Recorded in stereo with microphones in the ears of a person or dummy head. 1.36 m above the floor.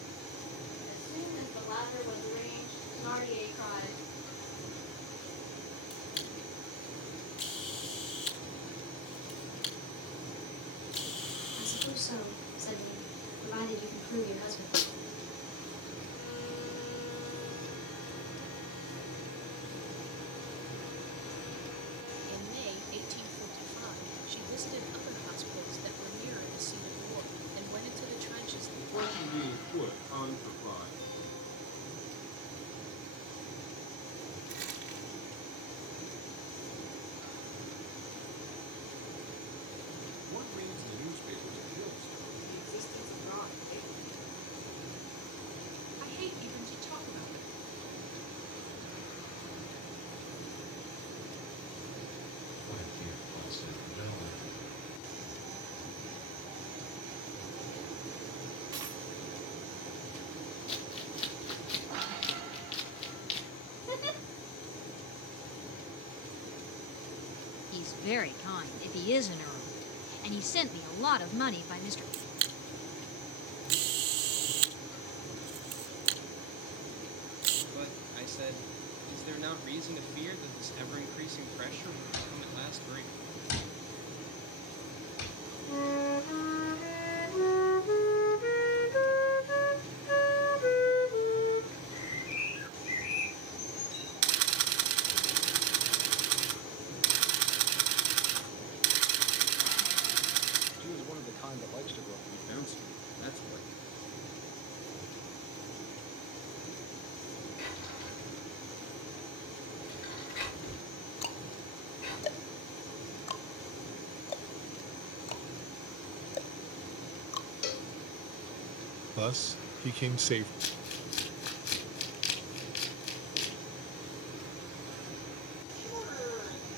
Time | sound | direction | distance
0.8 | a woman speaking | 70° left (ahead or behind) | 7 m
5.9 | a camera shutter | 35° left (ahead or behind) | 1.2 m
11.6 | a woman speaking | 85° left | 8 m
14.7 | a snare drum | 70° left (ahead or behind) | 1.5 m
16.1 | a violin | 75° left (ahead or behind) | 2 m
22.3 | a woman speaking | 70° right (ahead or behind) | 3 m
28.8 | a man speaking | 80° left | 3 m
31.0 | a guitar | 60° left (ahead or behind) | 6 m
34.5 | crumpling | 45° right (ahead or behind) | 4 m
40.3 | a man speaking | 55° right (ahead or behind) | 2.5 m
42.5 | a woman speaking | 75° left (ahead or behind) | 5 m
46.0 | a woman speaking | 75° right (ahead or behind) | 2 m
52.7 | a man speaking | 55° left (ahead or behind) | 6.5 m
58.7 | a dropped coin | 15° right (ahead or behind) | 0.6 m
60.7 | crumpling | 30° left (ahead or behind) | 2.5 m
63.9 | a giggle | 15° left (ahead or behind) | 2 m
67.7 | a woman speaking | 50° left (ahead or behind) | 0.6 m
72.1 | a camera shutter | 45° right (ahead or behind) | 0.7 m
77.7 | a man speaking | 50° right (ahead or behind) | 1.4 m
82.1 | an alarm clock | 85° left | 5 m
85.7 | a flute | 35° left (ahead or behind) | 1.1 m
91.7 | a bird | 80° left | 4 m
94.2 | a camera shutter | 70° right (ahead or behind) | 3 m
100.8 | a man speaking | 5° left (ahead or behind) | 1.4 m
102.3 | a man speaking | 60° left (ahead or behind) | 2 m
107.6 | a drawer | 55° left (ahead or behind) | 7.5 m
111.2 | ticking | 30° left (ahead or behind) | 0.8 m
117.6 | a cowbell | 40° left (ahead or behind) | 0.6 m
119.2 | a man speaking | 35° right (ahead or behind) | 0.6 m
120.6 | crumpling | 80° left | 3.5 m
125.8 | a woman speaking | 30° left (ahead or behind) | 4 m